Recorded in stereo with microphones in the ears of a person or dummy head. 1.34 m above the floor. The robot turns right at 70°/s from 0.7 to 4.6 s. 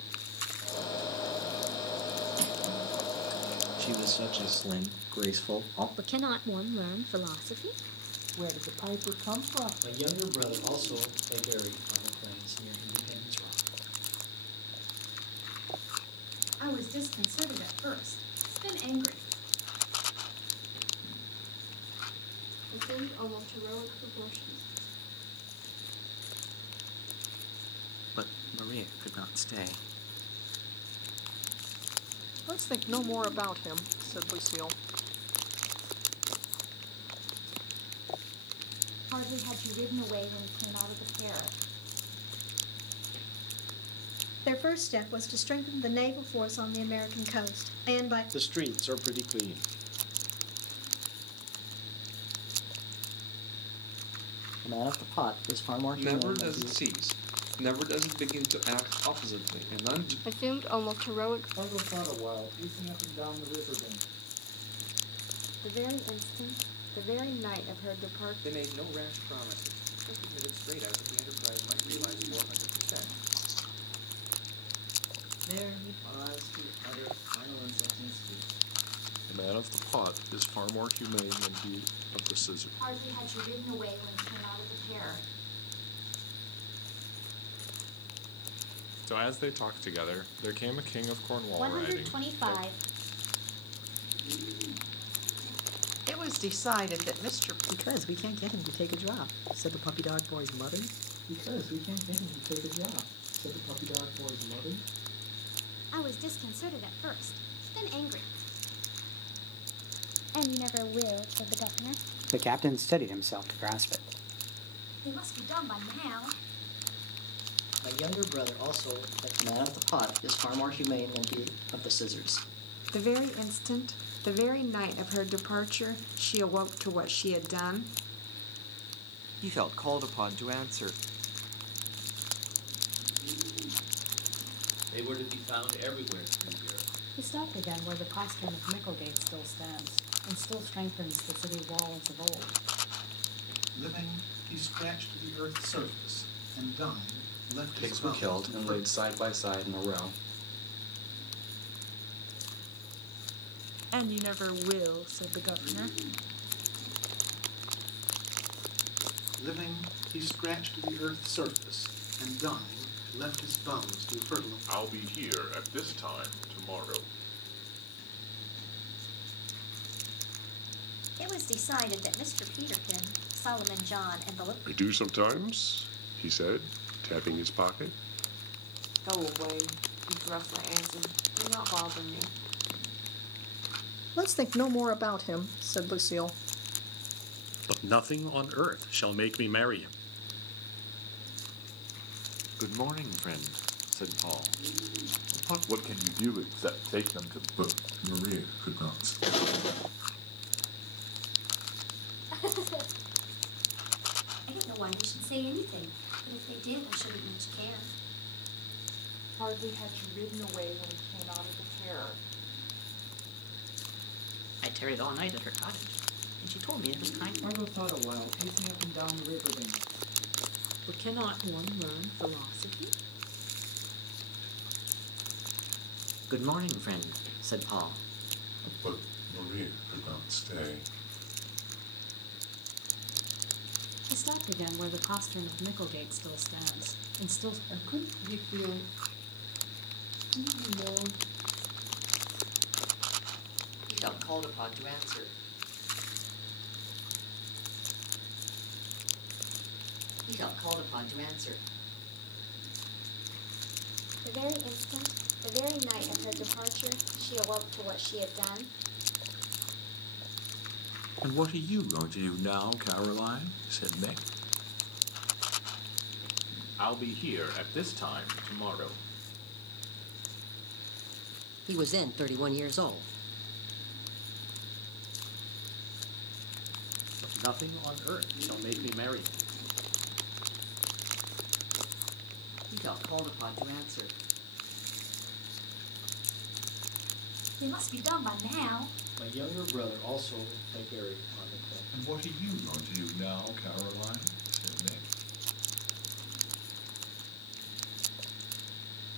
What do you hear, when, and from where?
2.4 s cutlery clinking: 35° right (ahead or behind), 1.1 m; by 2.9 s 65° right (ahead or behind), 1.1 m
3.8 s a man speaking: 70° right, 1.0 m; by 5.9 s 15° right, 1.0 m
6.0 s a woman speaking: 55° right (ahead or behind), 0.5 m
8.4 s a woman speaking: 35° right (ahead or behind), 1.2 m
9.8 s a man speaking: 35° right (ahead or behind), 4 m
16.6 s a woman speaking: 60° right (ahead or behind), 5.5 m
22.7 s a woman speaking: 70° right (ahead or behind), 5.5 m
28.2 s a man speaking: 80° left, 0.7 m
32.5 s a woman speaking: 5° left (ahead or behind), 0.7 m
39.1 s a woman speaking: 85° right, 1.2 m
44.5 s a woman speaking: 65° left (ahead or behind), 1.2 m
48.3 s a man speaking: centre (ahead or behind), 1.0 m
54.6 s a man speaking: 20° left (ahead or behind), 0.7 m
56.0 s a man speaking: 50° right (ahead or behind), 1.2 m
60.2 s a woman speaking: 5° left (ahead or behind), 0.5 m
61.6 s a man speaking: 20° right (ahead or behind), 2.5 m
65.6 s a woman speaking: 55° left (ahead or behind), 0.8 m
68.4 s a man speaking: 50° right (ahead or behind), 1.7 m
73.3 s tape being pulled: 20° left (ahead or behind), 0.9 m
75.5 s a man speaking: 45° right (ahead or behind), 1.6 m
79.3 s a man speaking: 70° left (ahead or behind), 0.5 m
82.8 s a woman speaking: 85° right, 6 m
89.1 s a man speaking: 65° left (ahead or behind), 0.6 m
91.6 s a woman speaking: 35° right (ahead or behind), 1.1 m
96.1 s a woman speaking: 5° right (ahead or behind), 1.3 m
97.7 s a man speaking: 70° left (ahead or behind), 0.7 m
101.3 s a man speaking: 30° right (ahead or behind), 2 m
105.9 s a woman speaking: 85° left, 0.9 m
110.3 s a woman speaking: 60° left (ahead or behind), 0.5 m
112.3 s a man speaking: 15° right (ahead or behind), 0.5 m
115.0 s a woman speaking: 85° left, 1.8 m
117.8 s a man speaking: 60° left (ahead or behind), 1.4 m
119.4 s a man speaking: 60° left (ahead or behind), 1.9 m
122.9 s a woman speaking: 80° left, 0.7 m
129.4 s a woman speaking: 35° right (ahead or behind), 0.5 m
134.9 s a man speaking: 40° right (ahead or behind), 5.5 m
137.2 s a woman speaking: 15° right (ahead or behind), 1.6 m
143.7 s a man speaking: 45° right (ahead or behind), 7 m
147.8 s a man speaking: 25° right (ahead or behind), 1.4 m
153.9 s a woman speaking: 75° right (ahead or behind), 0.5 m
159.4 s a man speaking: 5° left (ahead or behind), 4 m
164.7 s a man speaking: 5° right (ahead or behind), 2.5 m
171.2 s a woman speaking: 50° left (ahead or behind), 1.6 m
174.7 s a man speaking: 60° right (ahead or behind), 0.5 m
179.0 s a woman speaking: 25° right (ahead or behind), 1.5 m
184.2 s a woman speaking: 20° left (ahead or behind), 0.6 m
187.7 s a man speaking: 70° left (ahead or behind), 0.5 m
192.6 s a man speaking: 45° left (ahead or behind), 0.9 m
195.7 s a man speaking: 15° right (ahead or behind), 0.6 m
197.6 s a man speaking: 65° right (ahead or behind), 1.4 m
199.2 s an explosion: 35° left (ahead or behind), 0.7 m
202.3 s laughter: 20° left (ahead or behind), 0.7 m
204.5 s a woman speaking: 80° right, 3.5 m
209.4 s a woman speaking: 15° left (ahead or behind), 2.5 m
214.6 s a man speaking: 65° left (ahead or behind), 1.4 m
217.4 s a man speaking: 55° right (ahead or behind), 6 m
220.9 s a woman speaking: 60° right (ahead or behind), 0.9 m
226.3 s a man speaking: 75° right (ahead or behind), 1.0 m
228.8 s a man speaking: 35° right (ahead or behind), 6.5 m
234.1 s a woman speaking: 65° right (ahead or behind), 1.2 m
237.7 s a woman speaking: 25° right (ahead or behind), 3.5 m
243.9 s a woman speaking: 50° left (ahead or behind), 3 m
250.3 s a woman speaking: 45° right (ahead or behind), 4 m
254.2 s a woman speaking: 25° right (ahead or behind), 3 m
261.2 s a man speaking: 85° left, 0.8 m
266.8 s a man speaking: 55° left (ahead or behind), 1.2 m
271.7 s a man speaking: 70° right (ahead or behind), 0.6 m
277.2 s a man speaking: 80° right, 0.8 m
282.7 s a woman speaking: 65° right (ahead or behind), 1.1 m
287.6 s a woman speaking: 90° right, 2.5 m
289.2 s a man speaking: 5° left (ahead or behind), 3 m
291.9 s a man speaking: 60° left (ahead or behind), 2.5 m